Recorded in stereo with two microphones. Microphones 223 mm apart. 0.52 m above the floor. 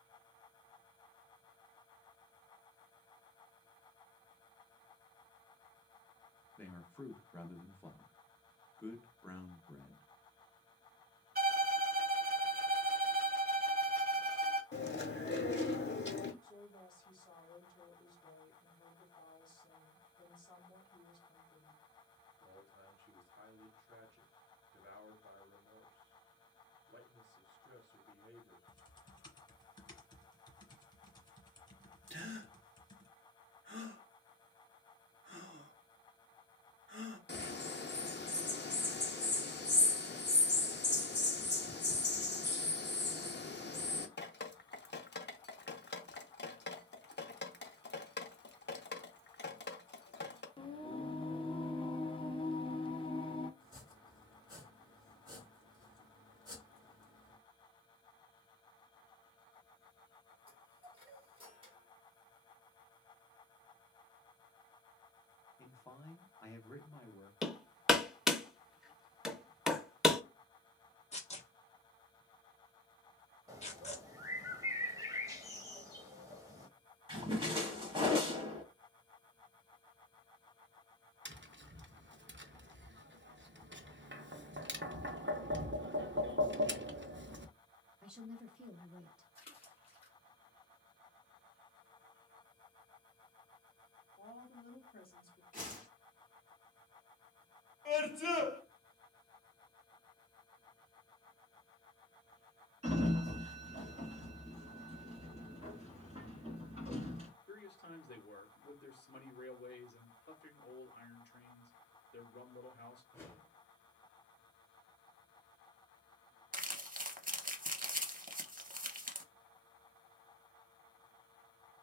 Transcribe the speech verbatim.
They are fruit rather than flour. Good brown bread. So thus he sorrowed till it was day, and heard the fowls sing. Then somewhat he was comforted. All the time she was highly tragic, devoured by remorse, lightness of stress or behavior. In fine, I have written my work. I shall never feel her weight. All the little presents with Ertuğ! Curious times they were, with their smutty railways and puffing old iron trains, their rum little house.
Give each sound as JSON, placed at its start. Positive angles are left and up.
{"t": 6.6, "sound": "a man speaking", "side_deg": 10, "distance_m": 0.7}
{"t": 11.3, "sound": "a violin", "side_deg": -45, "distance_m": 0.5}
{"t": 14.7, "sound": "chewing", "side_deg": 60, "distance_m": 1.0}
{"t": 16.4, "sound": "a woman speaking", "side_deg": 20, "distance_m": 1.4}
{"t": 22.4, "sound": "a man speaking", "side_deg": -55, "distance_m": 1.2}
{"t": 28.7, "sound": "typing on a keyboard", "side_deg": 20, "distance_m": 1.0}
{"t": 32.1, "sound": "a gasp", "side_deg": -60, "distance_m": 1.2}
{"t": 37.3, "sound": "a bird", "side_deg": 50, "distance_m": 0.7}
{"t": 44.2, "sound": "dripping", "side_deg": 50, "distance_m": 0.6}
{"t": 50.6, "sound": "singing", "side_deg": 25, "distance_m": 0.5}
{"t": 53.6, "sound": "chopping", "side_deg": -15, "distance_m": 1.6}
{"t": 60.5, "sound": "a chime", "side_deg": -25, "distance_m": 1.3}
{"t": 65.6, "sound": "a man speaking", "side_deg": 15, "distance_m": 0.7}
{"t": 67.4, "sound": "hammering", "side_deg": 0, "distance_m": 0.6}
{"t": 71.1, "sound": "tearing paper", "side_deg": 30, "distance_m": 0.9}
{"t": 73.5, "sound": "a bird", "side_deg": -15, "distance_m": 0.7}
{"t": 77.1, "sound": "a splash", "side_deg": -20, "distance_m": 1.1}
{"t": 81.2, "sound": "tapping", "side_deg": -55, "distance_m": 0.5}
{"t": 88.0, "sound": "a woman speaking", "side_deg": -5, "distance_m": 0.8}
{"t": 89.3, "sound": "a splash", "side_deg": 25, "distance_m": 1.2}
{"t": 94.2, "sound": "a woman speaking", "side_deg": 45, "distance_m": 1.2}
{"t": 95.5, "sound": "a whoosh", "side_deg": -35, "distance_m": 1.2}
{"t": 97.8, "sound": "a scream", "side_deg": 0, "distance_m": 1.8}
{"t": 102.8, "sound": "a sliding door", "side_deg": -25, "distance_m": 1.3}
{"t": 107.5, "sound": "a man speaking", "side_deg": 50, "distance_m": 1.0}
{"t": 113.1, "sound": "a whoosh", "side_deg": 10, "distance_m": 1.0}
{"t": 116.5, "sound": "crumpling", "side_deg": -40, "distance_m": 0.5}